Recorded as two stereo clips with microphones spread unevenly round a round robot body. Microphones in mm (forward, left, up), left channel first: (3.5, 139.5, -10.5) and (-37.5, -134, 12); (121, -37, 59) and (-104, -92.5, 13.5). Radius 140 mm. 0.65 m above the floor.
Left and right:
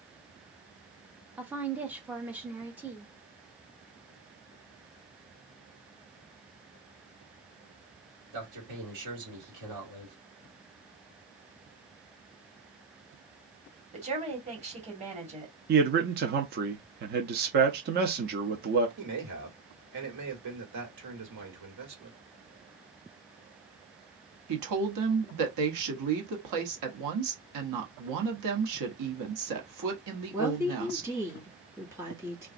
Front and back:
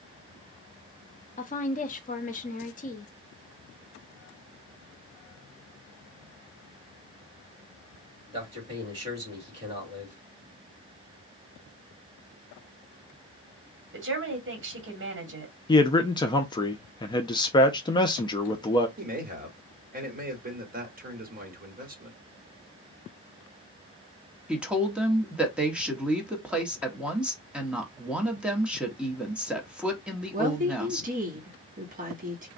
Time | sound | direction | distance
1.4 | a woman speaking | 10° right | 0.7 m
8.3 | a man speaking | 110° right | 1.9 m
13.9 | a woman speaking | 165° right | 1.7 m
15.7 | a man speaking | 65° right | 0.6 m
19.0 | a man speaking | 120° right | 1.7 m
24.5 | a woman speaking | 90° right | 1.0 m
30.3 | a woman speaking | straight behind | 1.5 m